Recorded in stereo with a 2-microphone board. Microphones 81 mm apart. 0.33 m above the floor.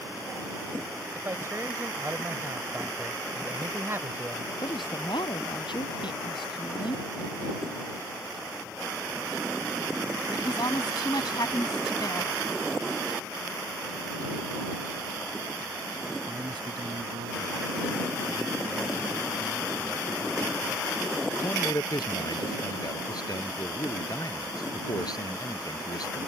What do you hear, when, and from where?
1.1 s a man speaking: 35° right (ahead or behind)
4.6 s a woman speaking: 80° left
10.3 s a woman speaking: 60° left (ahead or behind)
16.3 s a man speaking: 70° right (ahead or behind)
21.4 s a man speaking: 55° left (ahead or behind)